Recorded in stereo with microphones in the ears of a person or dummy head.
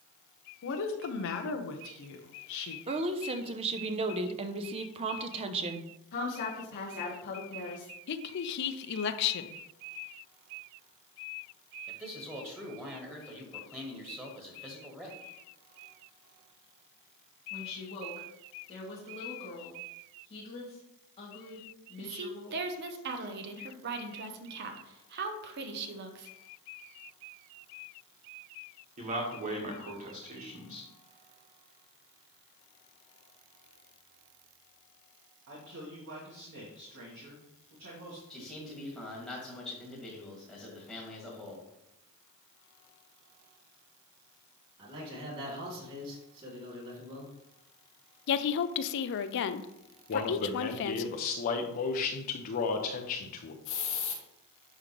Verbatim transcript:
What is the matter with you? She... Early symptoms should be noted and receive prompt attention. Comstock has passed out of public notice. Hickney Heath election. If this is all true, why on earth are you proclaiming yourself as a physical wreck? When she woke, there was the little girl, heedless, ugly, miserable. See, there's Miss Adelaide in her riding dress and cap. How pretty she looks. He laughed away my protestations. I'd kill you like a snake, stranger, which I most... She seemed to be fond not so much of individuals as of the family as a whole. I'd like to have that horse of his, said the elder Leffingwell. Yet he hoped to see her again. For one each of the one men fancy... gave a slight motion to draw attention to him.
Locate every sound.
0.6 s a woman speaking: 65° left (ahead or behind), 1.0 m
2.9 s a woman speaking: 30° right (ahead or behind), 0.8 m
6.1 s a woman speaking: 50° left (ahead or behind), 1.8 m
8.1 s a woman speaking: 65° left (ahead or behind), 0.7 m
11.9 s a man speaking: 10° right (ahead or behind), 1.8 m
17.5 s a woman speaking: 30° left (ahead or behind), 2.5 m
22.0 s a woman speaking: 55° right (ahead or behind), 1.1 m
29.0 s a man speaking: 45° right (ahead or behind), 1.8 m
35.5 s a man speaking: 75° right (ahead or behind), 1.8 m
38.3 s a man speaking: centre (ahead or behind), 2.5 m
44.8 s a man speaking: 30° right (ahead or behind), 3 m
48.3 s a woman speaking: 65° left (ahead or behind), 0.6 m
50.1 s a man speaking: 40° left (ahead or behind), 1.0 m
53.6 s a hiss: 65° left (ahead or behind), 1.4 m